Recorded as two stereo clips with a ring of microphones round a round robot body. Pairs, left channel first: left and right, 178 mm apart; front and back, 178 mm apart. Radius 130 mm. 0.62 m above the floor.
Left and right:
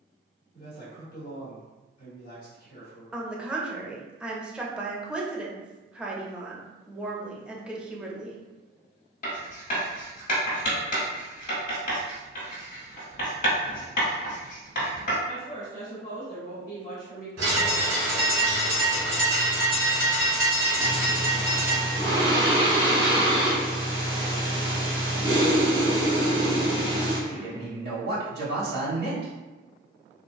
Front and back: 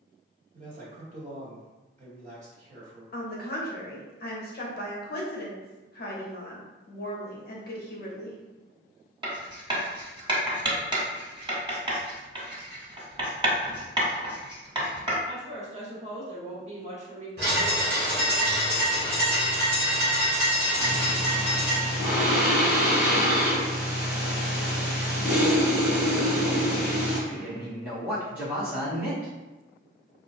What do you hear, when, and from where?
0.5 s a man speaking: 135° left, 1.4 m
3.1 s a woman speaking: 5° right, 1.0 m
9.2 s writing: 125° left, 1.7 m
15.3 s a woman speaking: 135° left, 1.4 m
17.4 s a bird: 125° right, 1.2 m
20.8 s breathing: 95° right, 1.7 m
27.3 s a man speaking: 95° right, 1.8 m